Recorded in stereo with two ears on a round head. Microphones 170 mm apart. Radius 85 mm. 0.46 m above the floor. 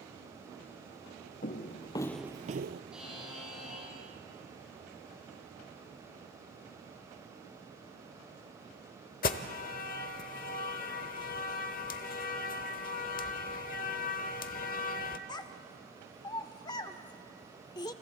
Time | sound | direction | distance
1.4 | footsteps | 45° left (ahead or behind) | 1.4 m
2.9 | a buzzer | 5° right (ahead or behind) | 9 m
9.2 | an alarm | 45° left (ahead or behind) | 1.0 m
15.3 | a child speaking | 20° left (ahead or behind) | 0.9 m